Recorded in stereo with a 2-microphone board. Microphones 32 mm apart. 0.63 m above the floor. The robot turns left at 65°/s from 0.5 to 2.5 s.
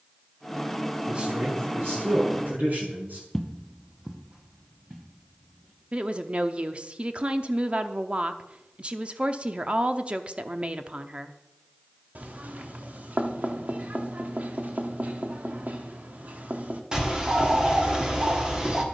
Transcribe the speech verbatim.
The strength is still in traditions. But it was of no use. He declined to move out of a walk, and she was forced to hear all the jokes that were made upon her.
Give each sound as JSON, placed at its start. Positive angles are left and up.
{"t": 1.1, "sound": "a man speaking", "azimuth_deg": -30, "distance_m": 6.0}
{"t": 3.3, "sound": "footsteps", "side_deg": 10, "distance_m": 0.8}
{"t": 5.9, "sound": "a woman speaking", "side_deg": -35, "distance_m": 0.8}
{"t": 12.2, "sound": "knocking", "side_deg": -50, "distance_m": 1.3}
{"t": 16.9, "sound": "a bird", "side_deg": -20, "distance_m": 1.7}